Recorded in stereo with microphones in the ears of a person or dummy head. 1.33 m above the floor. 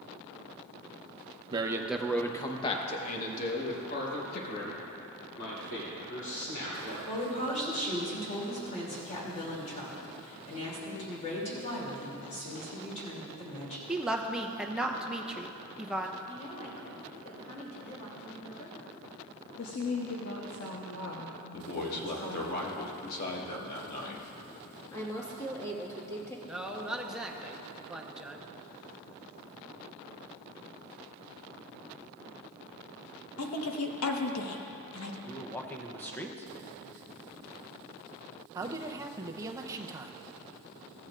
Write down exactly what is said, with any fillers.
Marianne Devereaux had come back to Annandale with Arthur Pickering. My fingers snapped. While he polished the shoes, he told his plans to Captain Bill and Trot, and asked them to be ready to fly with him as soon as he returned with the wretch. He loved me and not Dmitri, Ivan. The singing did not sound loud. The boys left their rifles beside them that night. I must feel able to dictate. No, not exactly, replied the judge. I think of you every day. You were walking in the streets? How did it happen to be election time?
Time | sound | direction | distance
1.5 | a man speaking | 25° right (ahead or behind) | 0.7 m
7.1 | a woman speaking | 40° left (ahead or behind) | 2.5 m
13.9 | a woman speaking | 5° right (ahead or behind) | 0.7 m
16.2 | a woman speaking | 45° left (ahead or behind) | 3 m
19.6 | a woman speaking | 75° left (ahead or behind) | 1.0 m
21.5 | a man speaking | 50° left (ahead or behind) | 1.5 m
24.9 | a woman speaking | 15° left (ahead or behind) | 1.5 m
26.5 | a man speaking | centre (ahead or behind) | 0.8 m
33.4 | a woman speaking | 85° left | 1.1 m
35.2 | a man speaking | 15° left (ahead or behind) | 0.7 m
38.5 | a man speaking | 15° right (ahead or behind) | 0.6 m